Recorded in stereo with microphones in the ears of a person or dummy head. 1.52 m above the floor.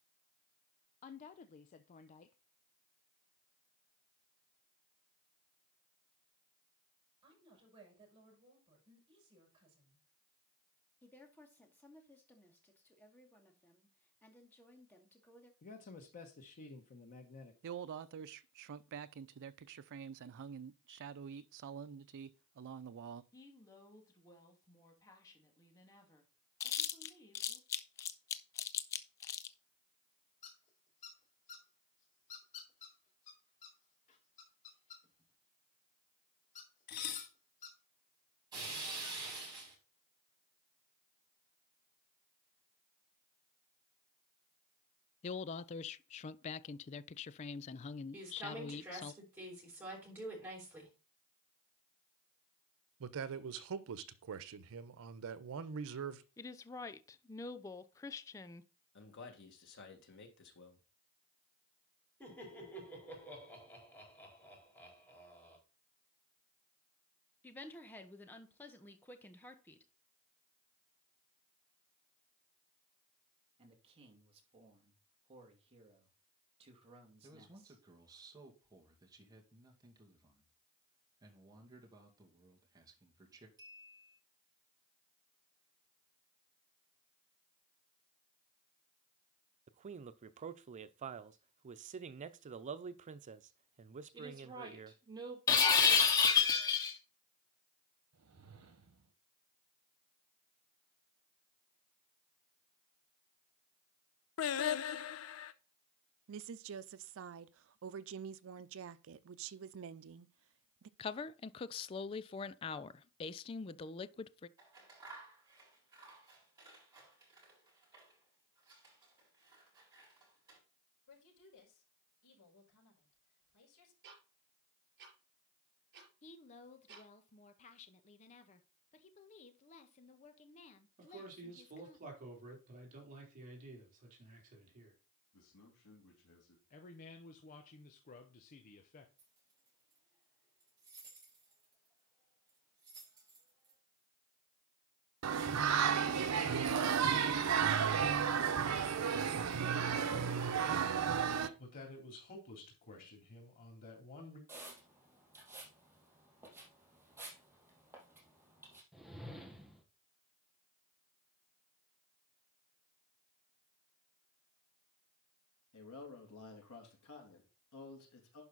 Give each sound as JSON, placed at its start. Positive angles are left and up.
{"t": 1.0, "sound": "a woman speaking", "side_deg": 40, "distance_m": 0.6}
{"t": 7.2, "sound": "a woman speaking", "side_deg": -30, "distance_m": 6.5}
{"t": 11.0, "sound": "a woman speaking", "side_deg": 10, "distance_m": 2.5}
{"t": 15.6, "sound": "a man speaking", "side_deg": 40, "distance_m": 1.1}
{"t": 17.6, "sound": "a man speaking", "side_deg": -65, "distance_m": 0.6}
{"t": 23.3, "sound": "a woman speaking", "side_deg": 20, "distance_m": 2.5}
{"t": 26.6, "sound": "chewing", "side_deg": 20, "distance_m": 0.5}
{"t": 30.4, "sound": "a squeak", "side_deg": 40, "distance_m": 3.0}
{"t": 36.9, "sound": "dishes clattering", "side_deg": 50, "distance_m": 1.6}
{"t": 38.5, "sound": "breaking glass", "side_deg": -20, "distance_m": 5.0}
{"t": 45.2, "sound": "a man speaking", "side_deg": 35, "distance_m": 0.5}
{"t": 48.1, "sound": "a woman speaking", "side_deg": -15, "distance_m": 6.0}
{"t": 53.0, "sound": "a man speaking", "side_deg": -70, "distance_m": 1.0}
{"t": 56.4, "sound": "a woman speaking", "side_deg": 15, "distance_m": 0.8}
{"t": 59.0, "sound": "a man speaking", "side_deg": 60, "distance_m": 2.0}
{"t": 62.2, "sound": "laughter", "side_deg": 10, "distance_m": 4.5}
{"t": 67.4, "sound": "a woman speaking", "side_deg": 10, "distance_m": 1.3}
{"t": 73.6, "sound": "a man speaking", "side_deg": -30, "distance_m": 2.5}
{"t": 77.2, "sound": "a man speaking", "side_deg": -20, "distance_m": 2.5}
{"t": 83.6, "sound": "a clink", "side_deg": -20, "distance_m": 6.5}
{"t": 89.7, "sound": "a man speaking", "side_deg": -40, "distance_m": 0.7}
{"t": 94.1, "sound": "a woman speaking", "side_deg": -20, "distance_m": 3.5}
{"t": 95.5, "sound": "breaking glass", "side_deg": 20, "distance_m": 1.8}
{"t": 98.1, "sound": "a whoosh", "side_deg": -85, "distance_m": 1.4}
{"t": 104.4, "sound": "singing", "side_deg": 70, "distance_m": 0.7}
{"t": 106.3, "sound": "a woman speaking", "side_deg": -70, "distance_m": 0.7}
{"t": 111.0, "sound": "a woman speaking", "side_deg": 30, "distance_m": 0.6}
{"t": 114.6, "sound": "scissors", "side_deg": -20, "distance_m": 7.0}
{"t": 121.1, "sound": "a woman speaking", "side_deg": 85, "distance_m": 5.0}
{"t": 124.0, "sound": "ticking", "side_deg": -60, "distance_m": 6.0}
{"t": 126.2, "sound": "a woman speaking", "side_deg": 40, "distance_m": 1.4}
{"t": 131.0, "sound": "a man speaking", "side_deg": -45, "distance_m": 3.5}
{"t": 135.3, "sound": "a man speaking", "side_deg": 75, "distance_m": 3.0}
{"t": 136.7, "sound": "a man speaking", "side_deg": 45, "distance_m": 1.1}
{"t": 139.2, "sound": "keys jangling", "side_deg": -20, "distance_m": 4.5}
{"t": 145.2, "sound": "singing", "side_deg": -80, "distance_m": 0.9}
{"t": 151.6, "sound": "a man speaking", "side_deg": 45, "distance_m": 3.5}
{"t": 154.5, "sound": "a squeak", "side_deg": -10, "distance_m": 3.0}
{"t": 158.9, "sound": "a whoosh", "side_deg": 0, "distance_m": 1.3}
{"t": 165.7, "sound": "a man speaking", "side_deg": 75, "distance_m": 3.0}